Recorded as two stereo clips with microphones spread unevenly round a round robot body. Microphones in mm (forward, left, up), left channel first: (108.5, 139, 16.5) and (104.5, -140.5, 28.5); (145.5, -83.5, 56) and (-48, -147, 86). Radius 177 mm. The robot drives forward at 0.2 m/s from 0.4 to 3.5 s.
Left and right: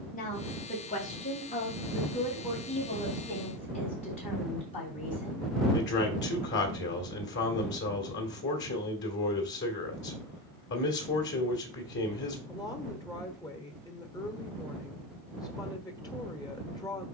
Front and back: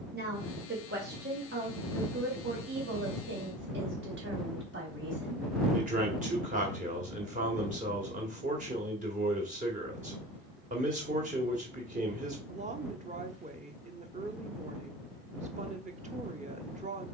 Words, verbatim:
Now, the question of the good or evil of things is determined by reason. They drank two cocktails and found themselves unfortunately devoid of cigarettes, a misfortune which became his. Along the driveway in the early morning spun a victoria drawn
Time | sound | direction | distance
0.1 | a woman speaking | 150° left | 2.5 m
5.7 | a man speaking | 140° left | 2 m
12.5 | a woman speaking | 155° left | 1.1 m